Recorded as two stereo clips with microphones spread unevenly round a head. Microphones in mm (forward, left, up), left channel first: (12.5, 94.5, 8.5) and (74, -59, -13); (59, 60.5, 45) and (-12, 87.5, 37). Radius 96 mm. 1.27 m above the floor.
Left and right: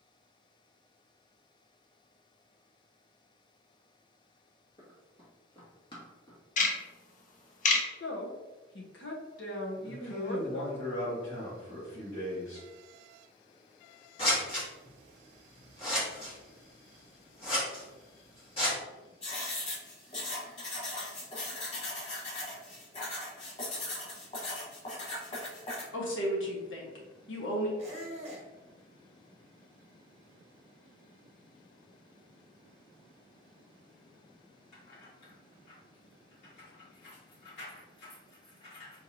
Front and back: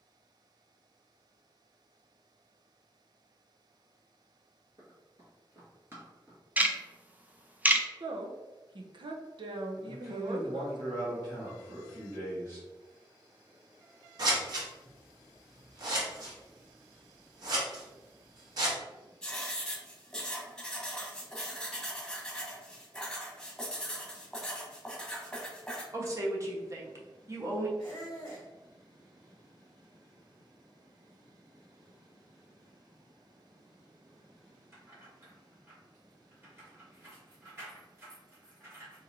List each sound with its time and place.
4.8 s running footsteps: 145° left, 1.7 m; by 6.4 s 90° left, 1.4 m
6.6 s ticking: 110° left, 0.5 m
8.0 s a woman speaking: 150° left, 0.6 m
9.8 s a man speaking: 145° left, 1.6 m
14.2 s scissors: 175° left, 1.1 m
19.2 s writing: 65° left, 1.3 m
25.9 s a woman speaking: 115° left, 1.2 m
27.8 s a squeak: 75° right, 1.0 m
34.7 s keys jangling: 100° left, 1.9 m